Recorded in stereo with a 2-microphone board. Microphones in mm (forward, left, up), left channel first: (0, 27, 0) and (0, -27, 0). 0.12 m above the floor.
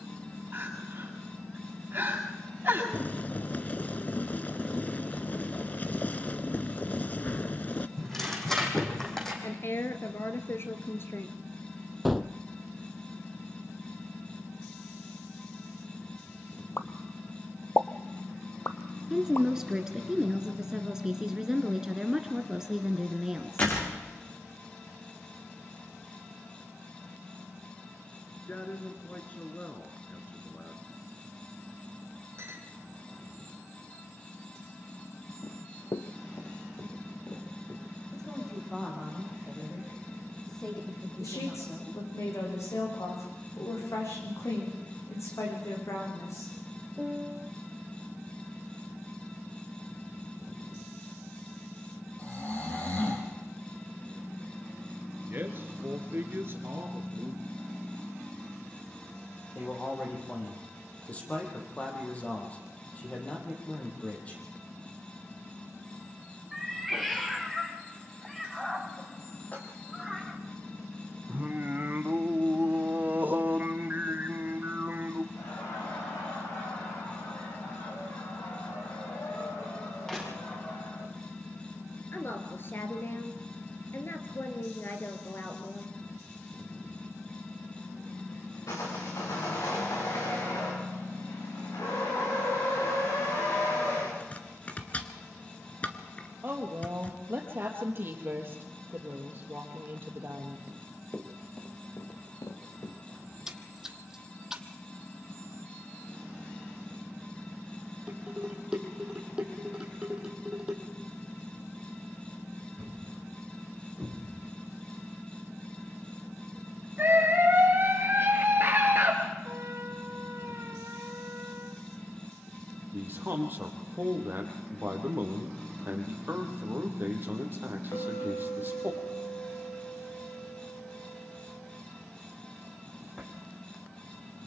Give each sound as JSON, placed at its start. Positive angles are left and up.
{"t": 0.5, "sound": "crying", "side_deg": -40, "distance_m": 7.0}
{"t": 2.9, "sound": "boiling", "side_deg": 35, "distance_m": 0.5}
{"t": 8.0, "sound": "tearing paper", "side_deg": 10, "distance_m": 4.0}
{"t": 9.4, "sound": "a woman speaking", "side_deg": 50, "distance_m": 1.6}
{"t": 12.1, "sound": "a gunshot", "side_deg": 0, "distance_m": 0.6}
{"t": 16.8, "sound": "a pop", "side_deg": 50, "distance_m": 0.8}
{"t": 19.1, "sound": "a woman speaking", "side_deg": -10, "distance_m": 1.3}
{"t": 23.6, "sound": "a door slam", "side_deg": 30, "distance_m": 8.0}
{"t": 28.5, "sound": "a man speaking", "side_deg": 30, "distance_m": 1.5}
{"t": 32.4, "sound": "a clink", "side_deg": -55, "distance_m": 2.5}
{"t": 35.4, "sound": "running footsteps", "side_deg": 45, "distance_m": 0.9}
{"t": 38.1, "sound": "a woman speaking", "side_deg": 10, "distance_m": 6.5}
{"t": 41.2, "sound": "a woman speaking", "side_deg": 80, "distance_m": 8.5}
{"t": 47.0, "sound": "a piano", "side_deg": -10, "distance_m": 1.0}
{"t": 52.2, "sound": "snoring", "side_deg": 35, "distance_m": 5.0}
{"t": 55.3, "sound": "a man speaking", "side_deg": -45, "distance_m": 2.0}
{"t": 59.5, "sound": "a man speaking", "side_deg": 25, "distance_m": 5.0}
{"t": 66.5, "sound": "a cat meowing", "side_deg": 5, "distance_m": 2.5}
{"t": 69.5, "sound": "keys jangling", "side_deg": 30, "distance_m": 2.5}
{"t": 71.3, "sound": "singing", "side_deg": -35, "distance_m": 1.1}
{"t": 75.3, "sound": "laughter", "side_deg": 70, "distance_m": 8.0}
{"t": 80.1, "sound": "crushing", "side_deg": 10, "distance_m": 8.5}
{"t": 82.1, "sound": "a woman speaking", "side_deg": 45, "distance_m": 2.5}
{"t": 88.7, "sound": "sawing", "side_deg": 80, "distance_m": 7.5}
{"t": 94.2, "sound": "chopping", "side_deg": 30, "distance_m": 1.5}
{"t": 96.4, "sound": "a woman speaking", "side_deg": -45, "distance_m": 3.5}
{"t": 100.7, "sound": "running footsteps", "side_deg": 5, "distance_m": 2.0}
{"t": 103.2, "sound": "a splash", "side_deg": -10, "distance_m": 1.1}
{"t": 108.1, "sound": "dishes clattering", "side_deg": -20, "distance_m": 3.0}
{"t": 112.8, "sound": "a thud", "side_deg": -30, "distance_m": 2.5}
{"t": 117.0, "sound": "a scream", "side_deg": -40, "distance_m": 2.0}
{"t": 119.5, "sound": "a trumpet", "side_deg": -60, "distance_m": 1.2}
{"t": 122.9, "sound": "a man speaking", "side_deg": -40, "distance_m": 3.5}
{"t": 127.9, "sound": "a clink", "side_deg": 75, "distance_m": 4.5}
{"t": 133.2, "sound": "a drawer", "side_deg": -5, "distance_m": 3.0}